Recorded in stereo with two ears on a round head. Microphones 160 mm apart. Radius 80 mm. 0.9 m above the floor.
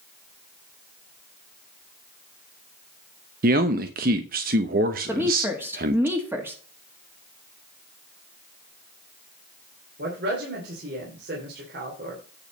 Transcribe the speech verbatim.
He only keeps two horses. But me first. Ten... Me first. What regiment is he in? Said Mister Calthorpe.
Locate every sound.
3.4 s a man speaking: 50° right (ahead or behind), 0.9 m
5.1 s a woman speaking: 10° right (ahead or behind), 1.6 m
10.0 s a woman speaking: 60° right (ahead or behind), 3 m